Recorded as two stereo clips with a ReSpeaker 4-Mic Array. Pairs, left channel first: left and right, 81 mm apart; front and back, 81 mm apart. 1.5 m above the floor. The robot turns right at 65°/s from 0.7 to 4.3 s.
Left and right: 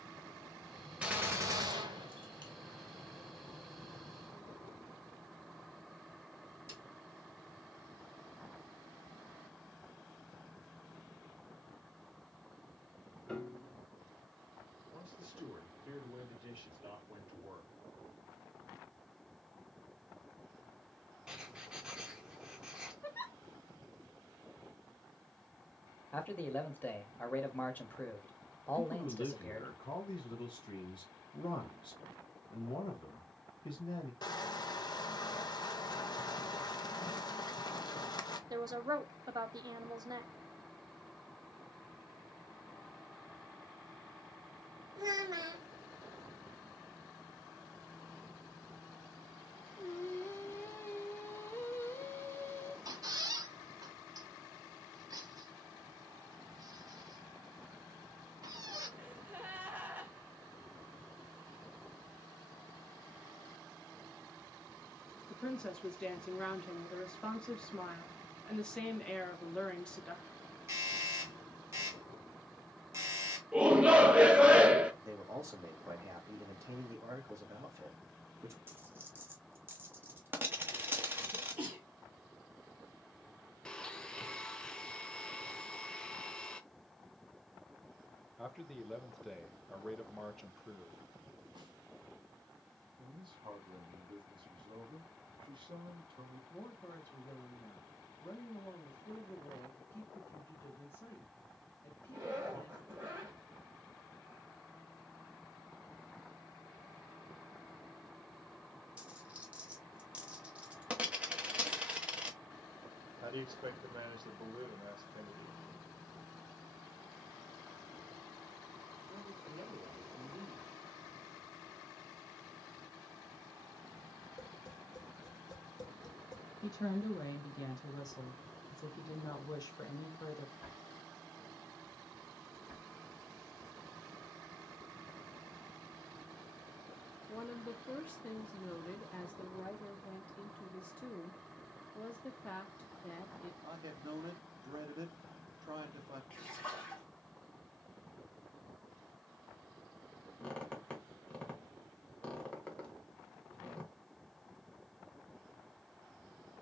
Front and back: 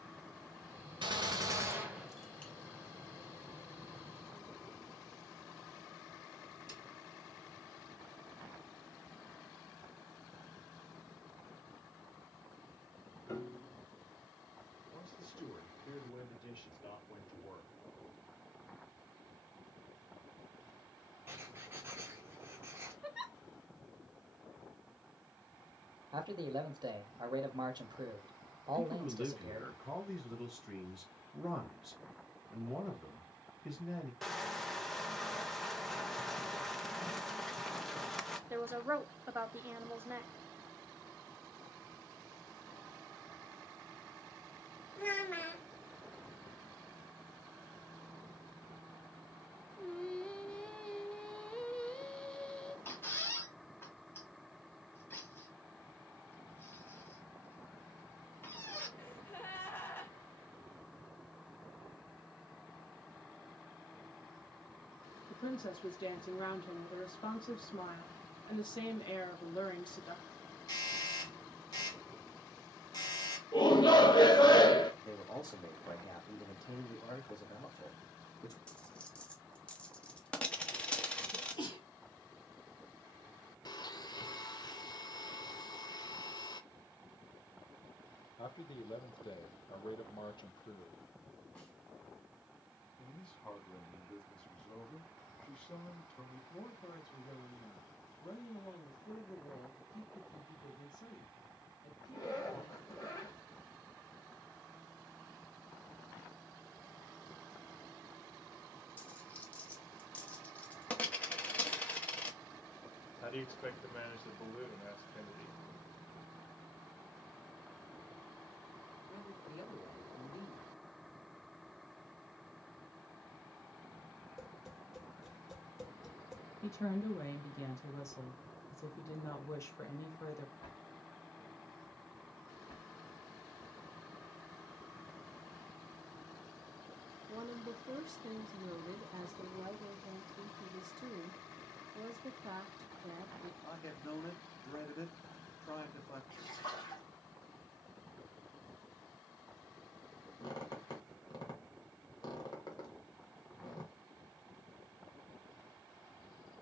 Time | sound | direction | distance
1.0 | a gunshot | 165° right | 1.0 m
6.7 | a snare drum | 30° right | 2.5 m
13.3 | a piano | 15° left | 0.7 m
14.9 | a man speaking | 15° right | 2.5 m
21.3 | writing | 165° right | 0.8 m
23.0 | a giggle | 110° left | 0.7 m
26.1 | a man speaking | 160° left | 1.0 m
28.7 | a man speaking | 90° left | 1.2 m
34.2 | crushing | 85° left | 0.6 m
38.5 | a woman speaking | 120° right | 0.6 m
45.0 | a child speaking | 65° right | 0.8 m
49.8 | singing | 65° left | 0.5 m
52.9 | a squeak | 60° right | 1.1 m
59.0 | a gasp | 40° right | 0.8 m
65.3 | a woman speaking | 10° left | 1.3 m
70.7 | a doorbell | 35° right | 1.8 m
73.5 | a shout | 15° right | 0.8 m
75.0 | a man speaking | 35° right | 1.8 m
78.7 | a dropped coin | 60° right | 0.8 m
81.3 | a sneeze | 25° right | 3 m
83.7 | a blender | 10° left | 0.5 m
88.4 | a man speaking | straight ahead | 0.8 m
91.5 | a snare drum | 75° right | 2 m
93.0 | a man speaking | 75° right | 2 m
96.5 | a woman speaking | 25° left | 1.3 m
102.1 | a zipper | 30° right | 2 m
109.0 | a dropped coin | 35° right | 0.9 m
113.2 | a man speaking | 70° right | 1.4 m
119.1 | a man speaking | 50° right | 2 m
124.4 | tapping | 95° left | 1.2 m
126.6 | a woman speaking | 50° left | 1.2 m
130.6 | a drawer | 15° right | 2.5 m
137.3 | a woman speaking | 160° left | 0.5 m
143.6 | a man speaking | 55° right | 1.2 m
146.3 | a splash | 15° left | 1.9 m
150.4 | a squeak | 15° left | 1.2 m